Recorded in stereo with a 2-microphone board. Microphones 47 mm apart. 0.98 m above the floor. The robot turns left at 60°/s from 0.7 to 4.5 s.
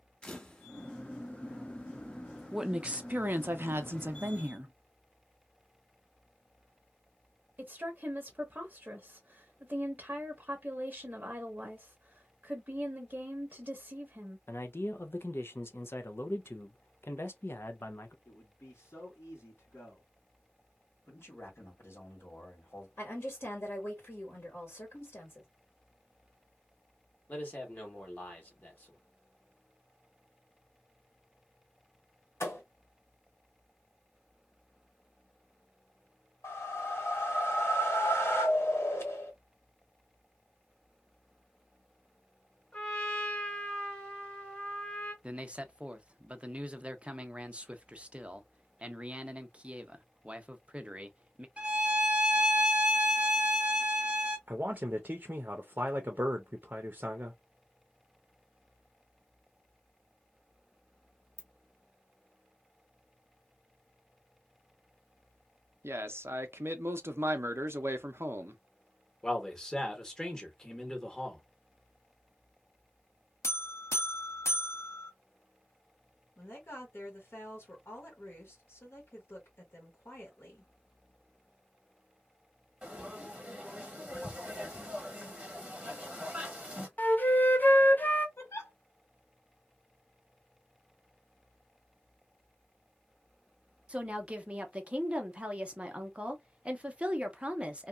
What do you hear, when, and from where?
0.2 s a camera shutter: 20° left (ahead or behind), 0.6 m
2.5 s a woman speaking: 10° right, 0.5 m; by 4.7 s 130° right, 0.5 m
7.6 s a woman speaking: 35° right (ahead or behind), 0.8 m
14.5 s a man speaking: 60° left (ahead or behind), 0.5 m
18.2 s a man speaking: 65° left (ahead or behind), 1.7 m
21.1 s a man speaking: 65° left (ahead or behind), 1.6 m
23.0 s a woman speaking: 70° left (ahead or behind), 1.6 m
27.3 s a man speaking: 40° left (ahead or behind), 1.4 m
32.4 s a thud: 70° left (ahead or behind), 1.8 m
36.4 s a whoosh: 70° left (ahead or behind), 1.7 m
42.7 s a trumpet: 20° left (ahead or behind), 1.7 m
45.2 s a man speaking: 25° right (ahead or behind), 0.5 m
51.6 s a violin: 25° right (ahead or behind), 0.7 m
54.5 s a man speaking: 40° right (ahead or behind), 0.5 m
61.4 s a ringtone: 70° right (ahead or behind), 0.7 m
65.8 s a man speaking: 60° right (ahead or behind), 0.5 m
69.2 s a man speaking: 15° left (ahead or behind), 1.0 m
73.4 s a buzzer: 85° left, 0.8 m
76.4 s a woman speaking: 60° left (ahead or behind), 1.3 m
82.8 s frying: 20° right (ahead or behind), 1.0 m
87.0 s a flute: 40° left (ahead or behind), 0.6 m
88.4 s a giggle: 80° left, 0.9 m
93.9 s a woman speaking: 25° right (ahead or behind), 0.7 m